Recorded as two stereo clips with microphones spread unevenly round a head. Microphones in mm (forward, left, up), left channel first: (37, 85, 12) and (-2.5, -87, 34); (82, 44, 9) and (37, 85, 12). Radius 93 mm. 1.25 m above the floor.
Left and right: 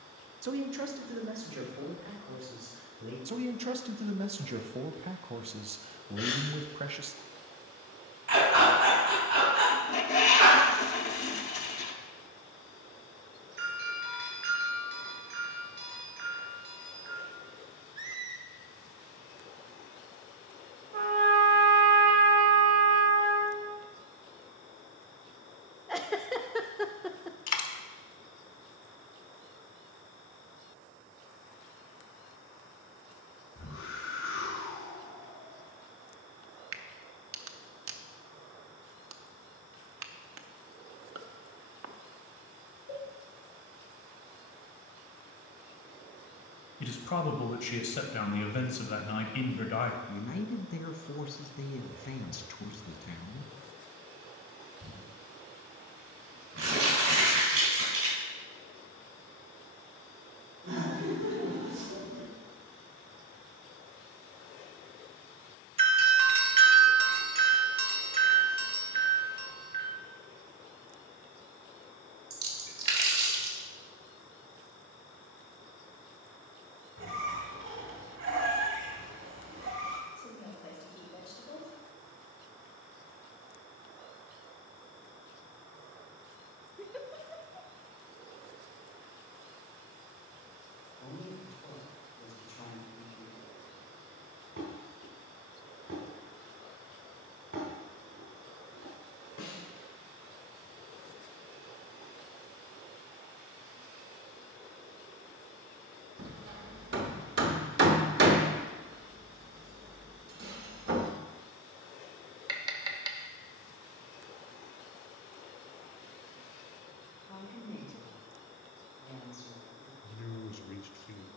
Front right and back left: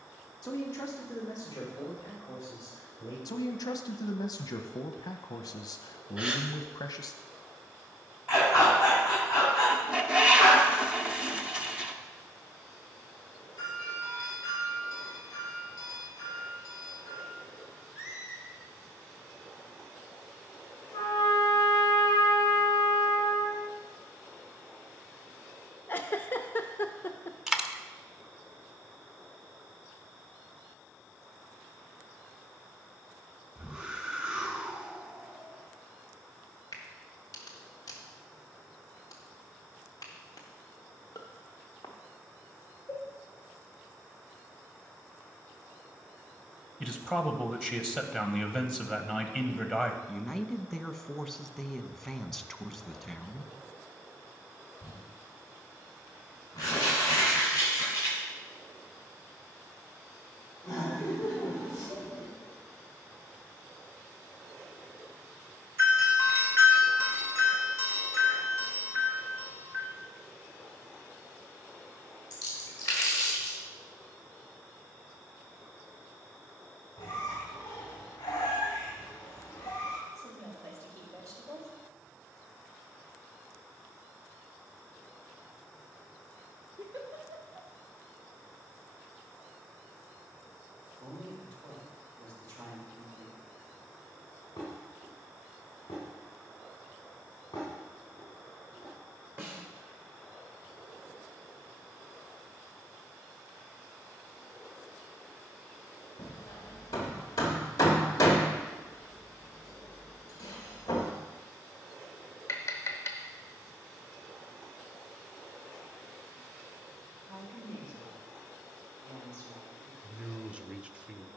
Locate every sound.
0.4 s a man speaking: 125° right, 0.8 m; by 3.1 s 110° right, 4 m
3.2 s a man speaking: 45° right, 0.7 m
6.2 s a gasp: 75° left, 2.5 m
8.3 s a dog barking: 135° right, 4 m
9.7 s a bird: 85° left, 0.8 m
13.6 s a doorbell: 85° right, 2 m
17.9 s a squeak: 155° right, 0.7 m
20.9 s a trumpet: 70° right, 1.2 m
25.9 s a giggle: 30° right, 0.5 m
27.5 s a dropped coin: 60° left, 0.8 m
33.5 s a whoosh: 75° left, 2 m
36.7 s a crack: 105° right, 0.7 m
42.9 s a cowbell: 120° right, 2.0 m
46.8 s a man speaking: 60° left, 1.1 m
50.1 s a man speaking: 45° left, 1.0 m
54.8 s crumpling: 100° right, 5 m
60.6 s laughter: 125° right, 3 m
65.8 s a doorbell: 160° right, 0.9 m
72.3 s a splash: 120° right, 1.7 m
77.0 s a squeak: 95° right, 2.5 m
80.1 s a woman speaking: 140° left, 3.5 m
86.8 s a giggle: 175° left, 0.9 m
91.0 s a man speaking: 135° left, 3.5 m
94.6 s dishes clattering: 95° right, 3 m
99.4 s a snare drum: 85° left, 2 m
106.2 s hammering: 95° right, 1.1 m
112.5 s tapping: 60° right, 0.7 m
117.2 s a woman speaking: 155° left, 3 m
120.0 s a man speaking: 65° left, 0.8 m